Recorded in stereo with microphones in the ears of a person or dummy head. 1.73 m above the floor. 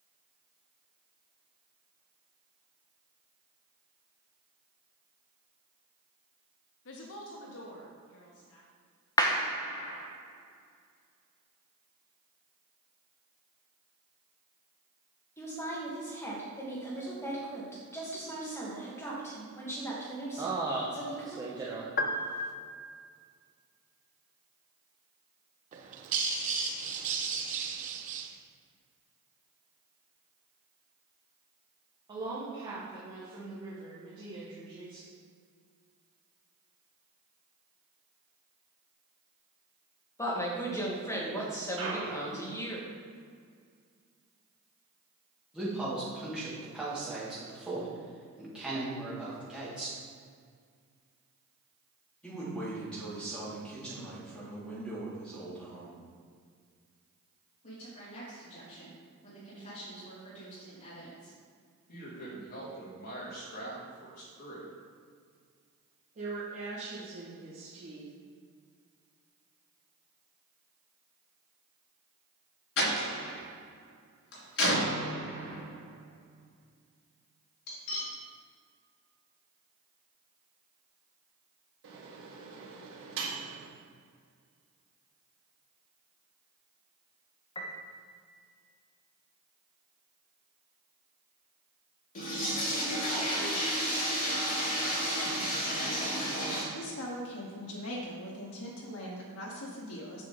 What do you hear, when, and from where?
6.8 s a woman speaking: 70° left (ahead or behind), 0.8 m; by 8.7 s 75° left (ahead or behind), 2.5 m
9.2 s a clap: 25° left (ahead or behind), 1.2 m
15.4 s a woman speaking: 15° left (ahead or behind), 1.9 m
20.4 s a man speaking: 20° right (ahead or behind), 0.8 m
22.0 s a piano: 50° left (ahead or behind), 0.6 m
25.7 s a bird: 45° right (ahead or behind), 1.0 m
32.1 s a woman speaking: 25° right (ahead or behind), 1.7 m
40.2 s a woman speaking: 20° left (ahead or behind), 1.7 m
41.8 s a clunk: 70° right (ahead or behind), 3 m
45.5 s a man speaking: centre (ahead or behind), 2.5 m
52.2 s a man speaking: 10° left (ahead or behind), 3 m
57.6 s a woman speaking: 40° left (ahead or behind), 3 m
61.9 s a man speaking: 55° left (ahead or behind), 2 m
66.2 s a woman speaking: 35° right (ahead or behind), 1.9 m
72.8 s a door slam: 70° left (ahead or behind), 2.5 m
77.7 s cutlery clinking: 55° left (ahead or behind), 1.7 m
81.8 s a microwave: 70° right (ahead or behind), 2 m
87.5 s a piano: 35° left (ahead or behind), 0.9 m
92.2 s a toilet flushing: 45° left (ahead or behind), 1.4 m
96.7 s a woman speaking: 85° left, 1.1 m